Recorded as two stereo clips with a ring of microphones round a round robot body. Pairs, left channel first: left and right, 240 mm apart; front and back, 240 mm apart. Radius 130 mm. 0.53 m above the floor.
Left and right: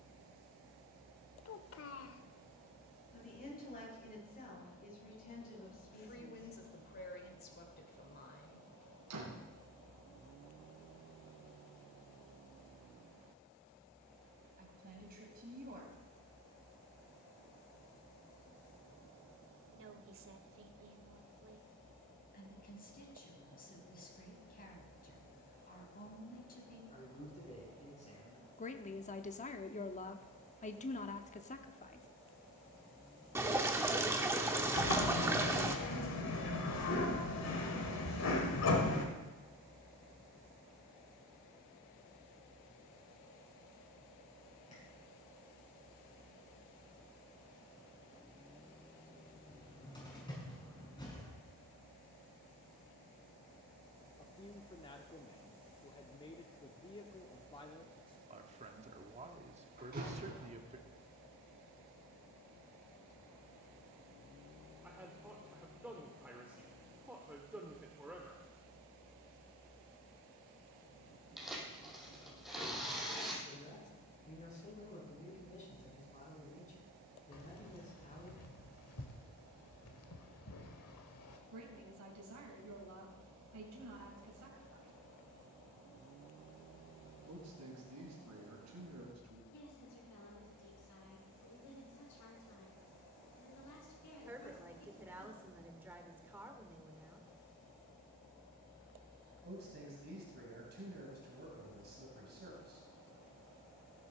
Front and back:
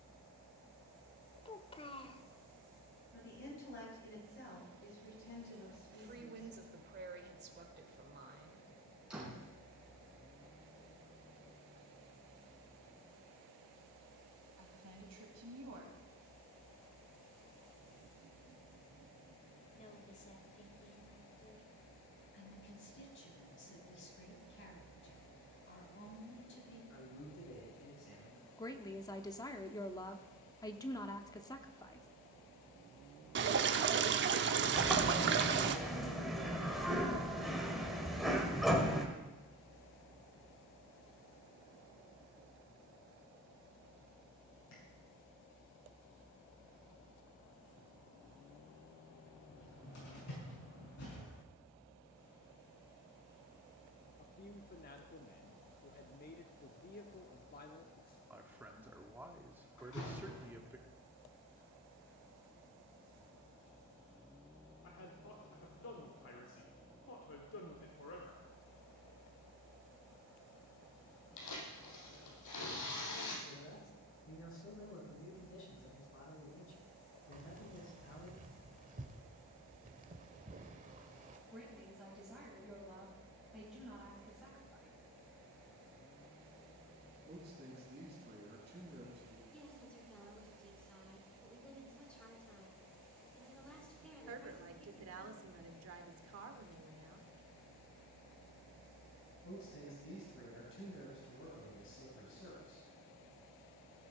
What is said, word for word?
Now, the intellect in itself is retentive of species. Three winds of the prairie had swept it from mine. I planned a trip to New York. Nobody said theoretically. And the constituents of this great character are only to be greatly as I desire your love, I do not ask a sacrifice. Fanatical men who had made it the vehicle of violence. My friends are wise, for the certainty of victory. I had thought to have done with piracy, thought to have done with it forever. Whereas, we know so little of the real conditions of his bodily nature, that none of this outward. Greatly as I desire your love, I do not ask a sacrifice. Oates thinks these three are too nervous to leave. Innocents are gone with a deep sigh, but we live in such hard times. And in the last pair... Herbert liked it that Allison let him drive his car when they went out. Oates thinks these three are too nervous to work over the slippery surface.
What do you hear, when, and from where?
1.4 s a child speaking: 65° left, 1.2 m
3.1 s a woman speaking: 35° left, 8.5 m
5.9 s a woman speaking: 140° left, 2 m
9.1 s a door slam: 95° right, 4 m
14.6 s a woman speaking: 145° right, 3 m
19.7 s a woman speaking: 60° right, 1.7 m
22.3 s a woman speaking: 40° left, 4.5 m
26.9 s a man speaking: 25° left, 5.5 m
28.6 s a woman speaking: 60° left, 0.8 m
33.4 s dripping: 165° right, 0.8 m
34.8 s a sliding door: 90° left, 2.5 m
44.7 s tapping: 30° left, 6 m
49.5 s a cupboard door: 20° left, 7 m
54.2 s a man speaking: 30° left, 0.9 m
58.3 s a man speaking: 105° right, 1.1 m
59.8 s a door slam: 40° right, 4.5 m
64.8 s a man speaking: 10° right, 1.5 m
71.4 s tearing paper: straight ahead, 4.5 m
73.5 s a man speaking: 30° left, 6 m
77.3 s keys jangling: 120° left, 1.3 m
81.5 s a woman speaking: 95° right, 3.5 m
87.3 s a man speaking: 115° right, 3.5 m
89.5 s a woman speaking: 85° left, 6 m
94.3 s a woman speaking: 170° right, 1.3 m
99.4 s a man speaking: 45° right, 3.5 m